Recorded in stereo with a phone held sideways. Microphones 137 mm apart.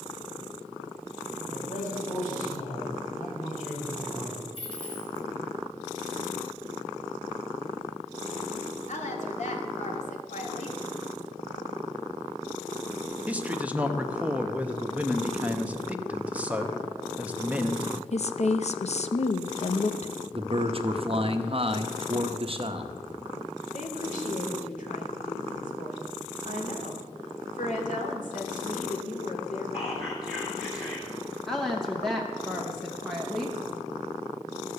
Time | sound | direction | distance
1.5 | a man speaking | 80° left | 5 m
4.5 | a dropped coin | 40° left (ahead or behind) | 4 m
8.9 | a woman speaking | 60° left (ahead or behind) | 2.0 m
13.3 | a man speaking | 10° right (ahead or behind) | 0.9 m
18.1 | a woman speaking | 55° left (ahead or behind) | 0.6 m
20.3 | a man speaking | 45° right (ahead or behind) | 0.9 m
23.7 | a woman speaking | 70° left (ahead or behind) | 2 m
29.7 | whispering | 30° left (ahead or behind) | 2 m
31.5 | a woman speaking | centre (ahead or behind) | 0.9 m